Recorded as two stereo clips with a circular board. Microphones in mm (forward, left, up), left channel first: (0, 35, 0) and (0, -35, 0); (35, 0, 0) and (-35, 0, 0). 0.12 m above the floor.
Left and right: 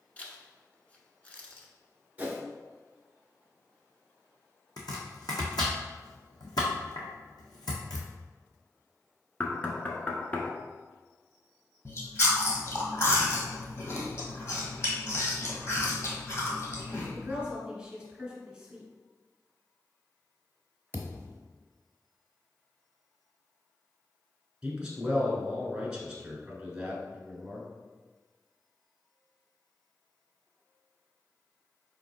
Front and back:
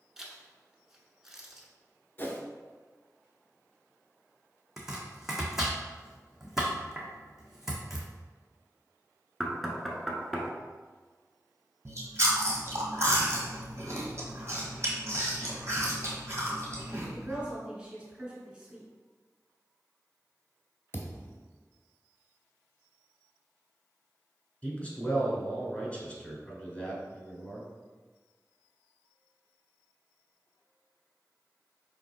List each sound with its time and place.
0.2 s a zipper: 110° left, 0.7 m
2.2 s a whoosh: 35° right, 0.7 m
4.8 s chopping: 95° left, 1.1 m
9.4 s knocking: 85° left, 0.8 m
11.8 s chewing: 135° left, 1.2 m
17.1 s a woman speaking: 140° right, 1.2 m
20.9 s a thud: 40° right, 0.8 m
24.6 s a man speaking: 35° right, 1.2 m